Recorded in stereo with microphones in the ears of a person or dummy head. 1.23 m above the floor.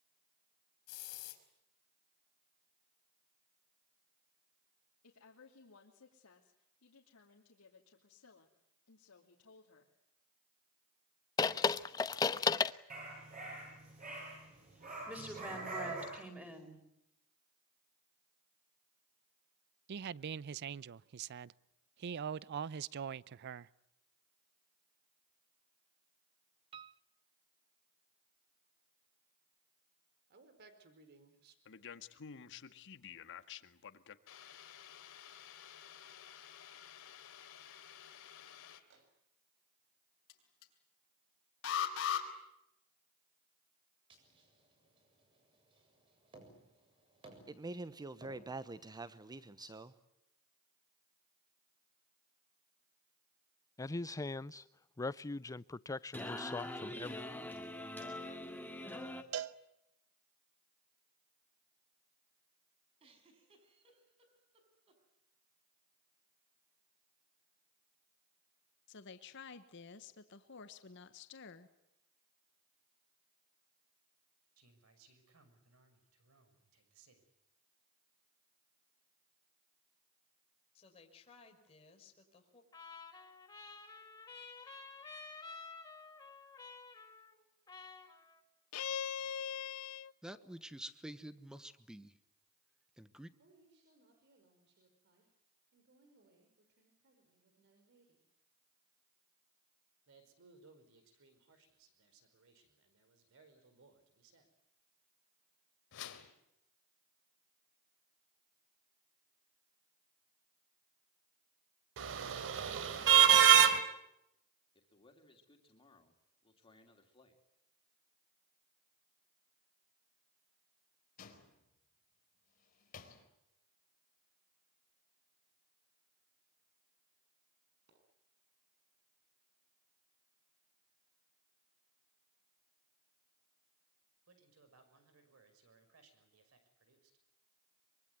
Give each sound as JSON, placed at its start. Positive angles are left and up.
{"t": 0.9, "sound": "a hiss", "side_deg": 85, "distance_m": 4.0}
{"t": 5.0, "sound": "a woman speaking", "side_deg": 85, "distance_m": 2.5}
{"t": 11.4, "sound": "dripping", "side_deg": 25, "distance_m": 0.8}
{"t": 12.9, "sound": "a dog barking", "side_deg": -50, "distance_m": 10.0}
{"t": 15.1, "sound": "a woman speaking", "side_deg": -10, "distance_m": 4.5}
{"t": 19.9, "sound": "a man speaking", "side_deg": -60, "distance_m": 0.7}
{"t": 26.7, "sound": "a piano", "side_deg": -30, "distance_m": 0.6}
{"t": 30.3, "sound": "a man speaking", "side_deg": -55, "distance_m": 4.5}
{"t": 31.6, "sound": "a man speaking", "side_deg": 65, "distance_m": 1.7}
{"t": 34.3, "sound": "boiling", "side_deg": 80, "distance_m": 2.5}
{"t": 38.9, "sound": "a microwave", "side_deg": -70, "distance_m": 6.0}
{"t": 40.3, "sound": "a buzzer", "side_deg": 60, "distance_m": 7.0}
{"t": 41.6, "sound": "an alarm", "side_deg": 75, "distance_m": 4.5}
{"t": 44.1, "sound": "tapping", "side_deg": -25, "distance_m": 7.0}
{"t": 47.5, "sound": "a man speaking", "side_deg": -25, "distance_m": 1.1}
{"t": 53.8, "sound": "a man speaking", "side_deg": 15, "distance_m": 0.5}
{"t": 56.1, "sound": "singing", "side_deg": 10, "distance_m": 1.8}
{"t": 59.3, "sound": "a cowbell", "side_deg": -80, "distance_m": 1.0}
{"t": 63.0, "sound": "a giggle", "side_deg": -30, "distance_m": 5.5}
{"t": 68.9, "sound": "a woman speaking", "side_deg": 65, "distance_m": 1.4}
{"t": 74.6, "sound": "a man speaking", "side_deg": -85, "distance_m": 6.0}
{"t": 80.8, "sound": "a woman speaking", "side_deg": 35, "distance_m": 5.0}
{"t": 82.7, "sound": "a trumpet", "side_deg": 20, "distance_m": 3.0}
{"t": 88.7, "sound": "a violin", "side_deg": 85, "distance_m": 0.6}
{"t": 90.2, "sound": "a man speaking", "side_deg": 0, "distance_m": 1.3}
{"t": 93.4, "sound": "a woman speaking", "side_deg": -60, "distance_m": 5.5}
{"t": 100.1, "sound": "a man speaking", "side_deg": -70, "distance_m": 5.0}
{"t": 105.9, "sound": "a whoosh", "side_deg": 70, "distance_m": 2.0}
{"t": 112.0, "sound": "a car horn", "side_deg": -70, "distance_m": 2.5}
{"t": 114.8, "sound": "a man speaking", "side_deg": 25, "distance_m": 3.0}
{"t": 121.2, "sound": "a door slam", "side_deg": 50, "distance_m": 4.5}
{"t": 127.9, "sound": "a splash", "side_deg": -60, "distance_m": 8.5}
{"t": 134.3, "sound": "a man speaking", "side_deg": -85, "distance_m": 6.0}